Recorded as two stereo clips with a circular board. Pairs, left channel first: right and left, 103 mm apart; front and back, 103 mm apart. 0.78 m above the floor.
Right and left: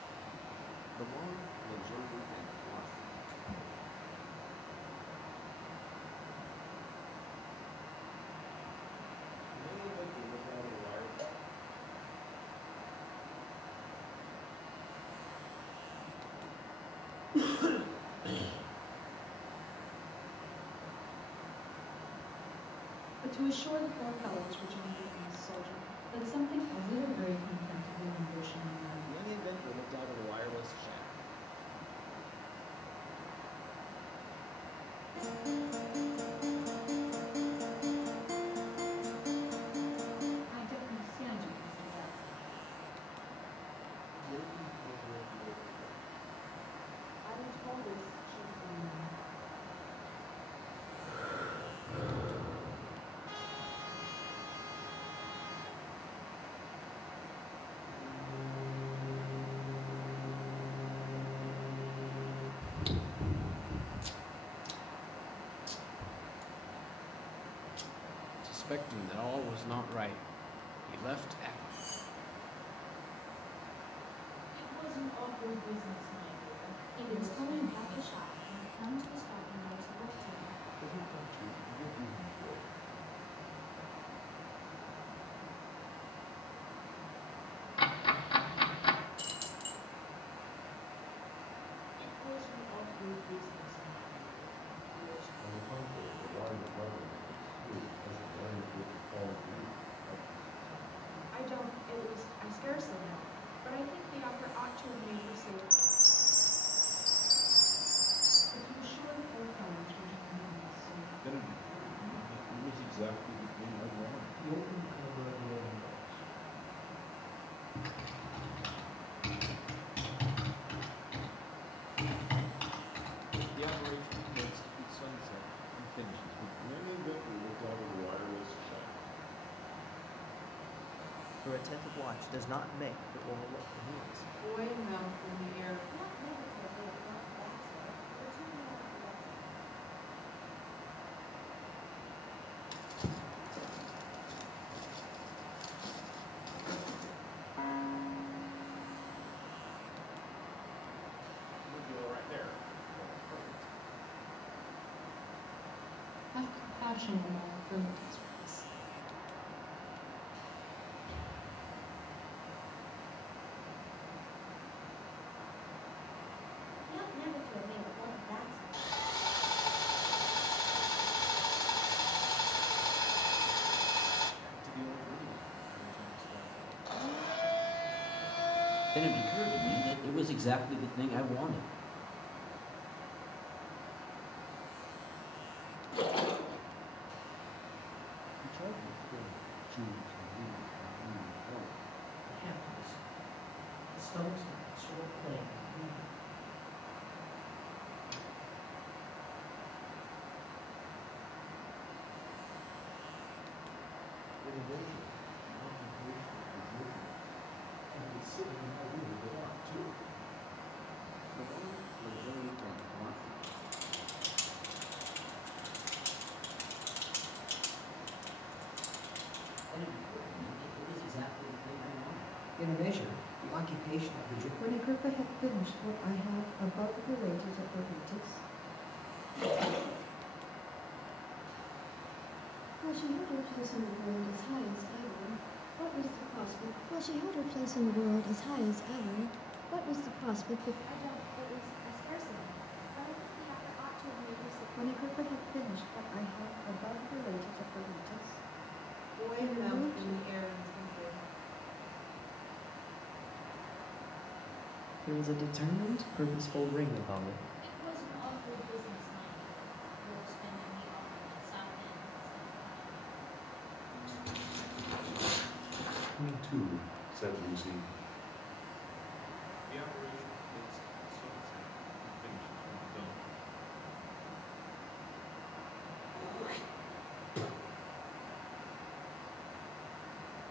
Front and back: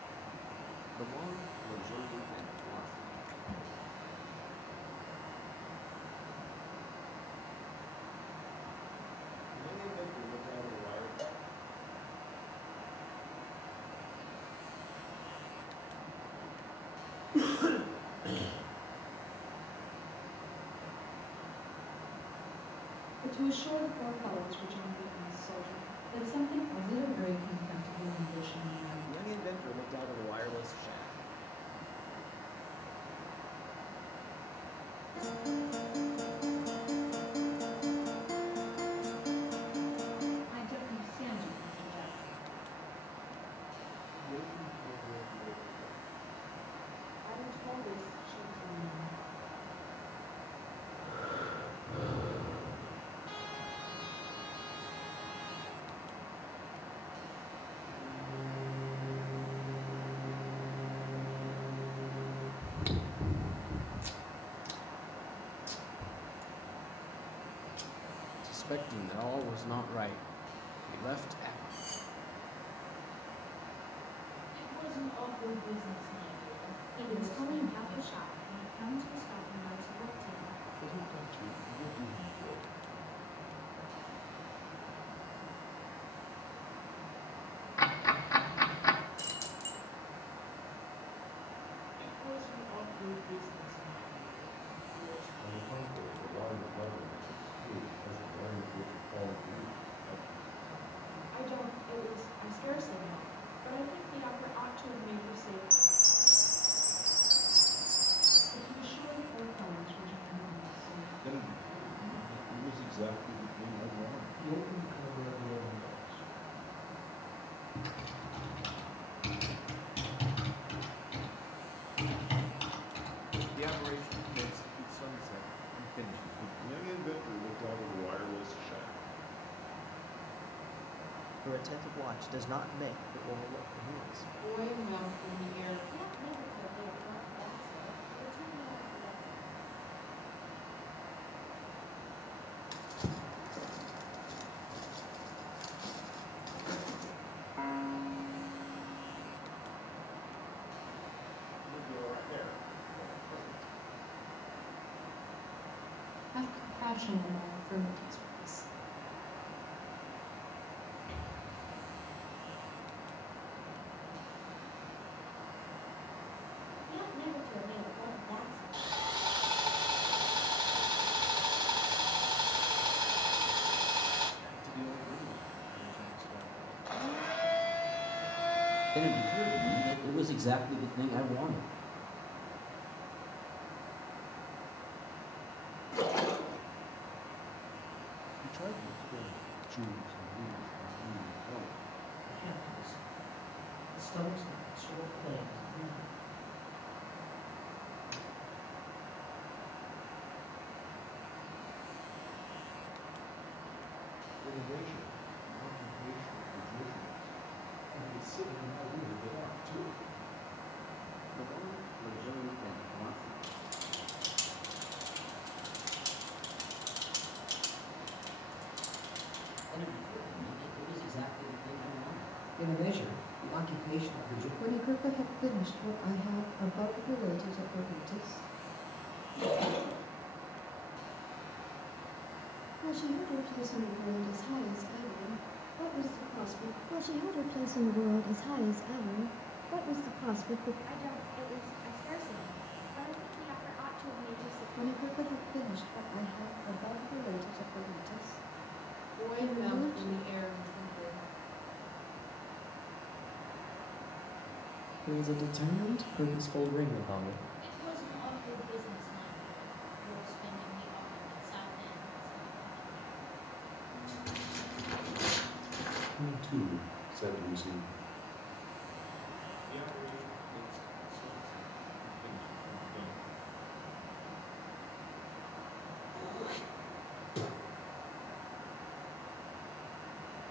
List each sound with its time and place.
0.9 s a man speaking: 135° right, 0.6 m; by 3.2 s 40° right, 2.5 m
3.3 s a splash: 55° left, 4 m
9.5 s a man speaking: 45° left, 4 m
11.2 s a cowbell: 85° left, 0.8 m
17.3 s a cough: 115° left, 1.2 m
23.2 s a woman speaking: straight ahead, 3 m
26.7 s a woman speaking: 35° left, 3.5 m
29.1 s a man speaking: 55° left, 0.7 m
35.1 s a guitar: 40° left, 1.0 m
40.5 s a woman speaking: 30° left, 5 m
44.2 s a man speaking: 10° left, 3 m
47.2 s a woman speaking: 160° right, 1.8 m
50.8 s breathing: 20° left, 2.5 m
53.2 s a trumpet: 30° left, 3 m
57.8 s a microwave: 110° right, 1.0 m
62.6 s chewing: 110° left, 0.9 m
68.4 s a man speaking: 15° left, 0.6 m
71.7 s cutlery clinking: 10° left, 5 m
74.5 s a woman speaking: 40° left, 2.5 m
77.0 s a woman speaking: 65° left, 4 m
80.8 s a man speaking: 30° right, 0.8 m
87.8 s ticking: 55° right, 0.7 m
89.2 s keys jangling: 60° left, 1.2 m
92.0 s a woman speaking: 120° right, 1.8 m
95.4 s a man speaking: 25° left, 3 m
101.3 s a woman speaking: straight ahead, 2.5 m
105.7 s a chime: 105° right, 1.7 m
108.5 s a woman speaking: 30° left, 4 m
111.2 s a man speaking: 160° right, 1.3 m
114.4 s a man speaking: 35° left, 4 m
117.8 s typing on a keyboard: 15° right, 2.5 m
123.6 s a man speaking: 60° right, 0.7 m
126.6 s a man speaking: 90° left, 0.9 m
131.4 s a man speaking: 145° right, 0.6 m
134.4 s a woman speaking: 15° right, 1.8 m
135.9 s a woman speaking: 30° left, 5 m
142.7 s a drawer: 45° right, 0.9 m
147.6 s a piano: 115° right, 1.4 m
151.7 s a man speaking: 15° left, 1.3 m
156.3 s a woman speaking: 125° left, 1.6 m
161.1 s an explosion: 75° left, 1.5 m
166.9 s a woman speaking: 5° left, 2.5 m
168.7 s sawing: 140° right, 0.8 m
174.4 s a man speaking: 50° left, 1.4 m
176.8 s a blender: 75° right, 0.9 m
178.9 s a man speaking: 165° right, 1.2 m
185.9 s a splash: 55° right, 1.1 m
188.4 s a man speaking: 85° left, 0.9 m
192.3 s a man speaking: 5° left, 2.5 m
198.1 s a snare drum: 110° left, 1.7 m
204.4 s a man speaking: 70° left, 1.2 m
207.9 s a man speaking: 55° left, 5 m
211.3 s a man speaking: 45° left, 1.0 m
213.4 s typing on a keyboard: 150° right, 1.3 m
219.7 s a man speaking: 35° left, 4 m
222.6 s a man speaking: straight ahead, 1.9 m
224.6 s a woman speaking: 25° right, 1.3 m
229.3 s a splash: 5° right, 2 m
232.8 s a woman speaking: 15° right, 1.8 m
236.9 s a woman speaking: 170° right, 0.7 m
240.9 s a woman speaking: 110° left, 1.1 m
244.8 s a woman speaking: 20° right, 1.1 m
249.2 s a woman speaking: 30° left, 2 m
255.1 s a man speaking: 10° right, 1.0 m
257.6 s a woman speaking: 25° left, 4 m
263.9 s tearing paper: 60° left, 3 m
266.2 s a man speaking: 165° right, 1.8 m
269.7 s a man speaking: straight behind, 1.6 m
276.1 s throat clearing: 15° right, 1.8 m